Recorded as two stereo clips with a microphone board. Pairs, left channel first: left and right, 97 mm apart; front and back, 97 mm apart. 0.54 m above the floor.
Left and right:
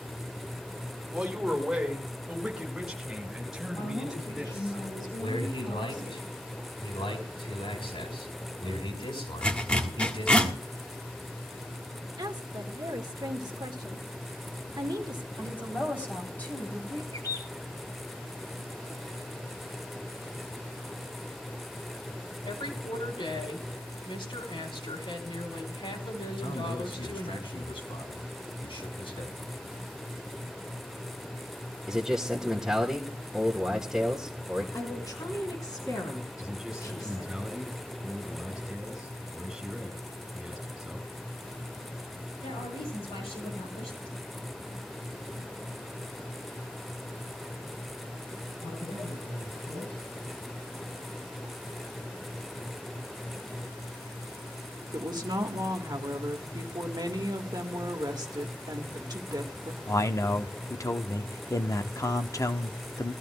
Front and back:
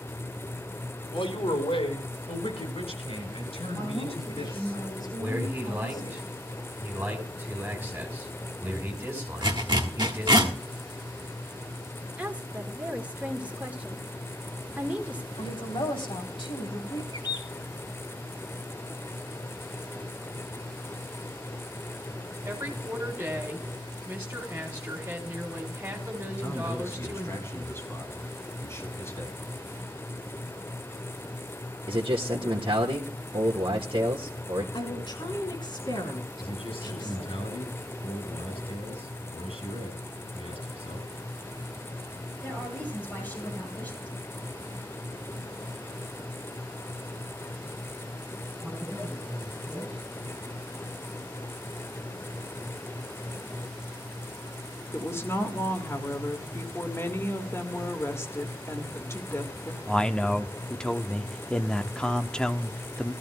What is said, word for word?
While you were away, a wicked witch came and turned me into this. Where did he like? He liked to access. Where did he dislike? He didn't. Ask that a very strangest question. I mean to suppose it's a lower self too, would you? Every quarter day, Mister Astor had nearly half a million dollars to invest. Is it just sentimentality, old wives' tales, or... I will try an experiment. Is it just sentimentality, old wives' tales? What is she right? There are reasons why she would not wish to. It was not long, however, before many of them were arrested and put to death. I know. You told me in that calm tone. The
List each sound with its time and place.
1.1 s a man speaking: 10° right, 4 m; by 4.7 s straight ahead, 9.5 m
3.7 s a woman speaking: 45° left, 9 m
5.2 s a man speaking: 110° left, 4.5 m
9.4 s a zipper: 165° left, 1.8 m
12.0 s a woman speaking: 110° right, 1.6 m
15.4 s a woman speaking: 20° left, 3.5 m
17.1 s a bird: 40° left, 1.1 m
22.4 s a woman speaking: 110° left, 4 m
26.4 s a man speaking: 60° left, 5 m
31.9 s a man speaking: 175° right, 1.4 m
34.7 s a woman speaking: 35° left, 5 m
36.4 s a man speaking: 5° right, 8.5 m
42.4 s a woman speaking: 75° left, 9.5 m
48.6 s a man speaking: 105° left, 8 m
54.9 s a woman speaking: 55° right, 1.8 m
59.9 s a man speaking: 75° left, 0.7 m